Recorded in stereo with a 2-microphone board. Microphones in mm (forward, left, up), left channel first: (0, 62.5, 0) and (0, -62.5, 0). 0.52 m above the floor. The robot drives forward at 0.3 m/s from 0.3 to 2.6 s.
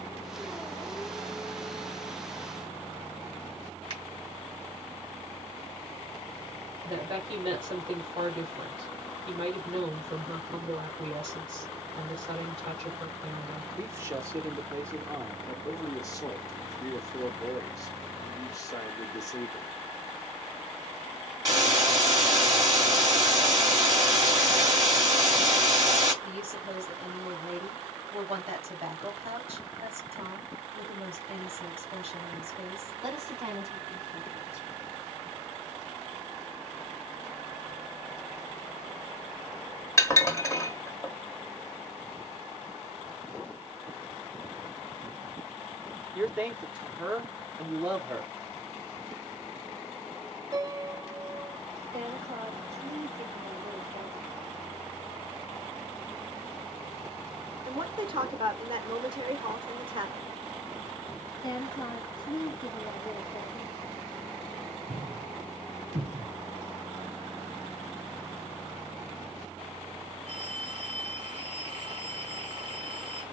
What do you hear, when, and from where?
3.9 s a finger snap: 40° right (ahead or behind), 2 m
6.8 s a woman speaking: 40° right (ahead or behind), 2.5 m
13.8 s a man speaking: 25° right (ahead or behind), 1.1 m
15.5 s a man speaking: 30° left (ahead or behind), 0.8 m
21.4 s a hiss: 30° right (ahead or behind), 1.8 m
26.2 s a woman speaking: 55° right (ahead or behind), 3 m
33.0 s a woman speaking: 55° right (ahead or behind), 1.9 m
40.0 s dishes clattering: 20° left (ahead or behind), 1.1 m
46.1 s a man speaking: 10° right (ahead or behind), 0.9 m
50.5 s a piano: 25° right (ahead or behind), 1.1 m
51.9 s a woman speaking: 45° right (ahead or behind), 3 m
57.6 s a woman speaking: 40° right (ahead or behind), 1.2 m
61.4 s a woman speaking: 35° left (ahead or behind), 0.8 m
64.9 s a thud: 75° right (ahead or behind), 2 m
70.3 s a phone ringing: 40° right (ahead or behind), 2.5 m